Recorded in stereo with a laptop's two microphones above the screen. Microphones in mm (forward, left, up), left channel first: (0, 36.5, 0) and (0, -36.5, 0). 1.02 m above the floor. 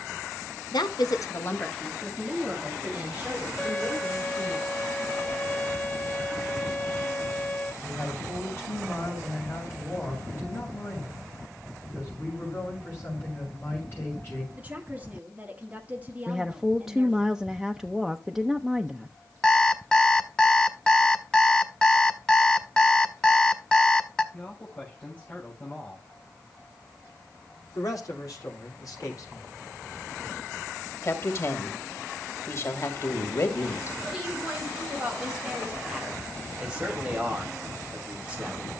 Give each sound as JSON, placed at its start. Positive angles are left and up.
{"t": 0.7, "sound": "a woman speaking", "side_deg": 80, "distance_m": 1.0}
{"t": 3.6, "sound": "a violin", "side_deg": 15, "distance_m": 2.0}
{"t": 7.8, "sound": "a woman speaking", "side_deg": 35, "distance_m": 5.0}
{"t": 14.5, "sound": "a woman speaking", "side_deg": -20, "distance_m": 1.5}
{"t": 16.3, "sound": "a woman speaking", "side_deg": -5, "distance_m": 0.6}
{"t": 19.4, "sound": "an alarm clock", "side_deg": 10, "distance_m": 1.2}
{"t": 24.3, "sound": "a man speaking", "side_deg": 25, "distance_m": 3.5}
{"t": 27.8, "sound": "a man speaking", "side_deg": 60, "distance_m": 2.0}
{"t": 31.0, "sound": "a woman speaking", "side_deg": 45, "distance_m": 2.0}
{"t": 34.0, "sound": "a woman speaking", "side_deg": -5, "distance_m": 3.5}
{"t": 36.6, "sound": "a man speaking", "side_deg": -15, "distance_m": 2.0}